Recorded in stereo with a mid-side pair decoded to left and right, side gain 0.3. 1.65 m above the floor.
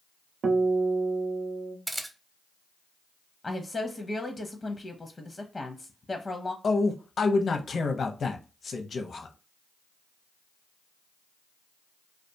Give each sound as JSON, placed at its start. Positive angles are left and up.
{"t": 0.4, "sound": "a guitar", "azimuth_deg": -70, "distance_m": 0.7}
{"t": 1.9, "sound": "a camera shutter", "azimuth_deg": -25, "distance_m": 0.7}
{"t": 3.4, "sound": "a woman speaking", "azimuth_deg": 35, "distance_m": 0.5}
{"t": 6.6, "sound": "a man speaking", "azimuth_deg": 60, "distance_m": 0.6}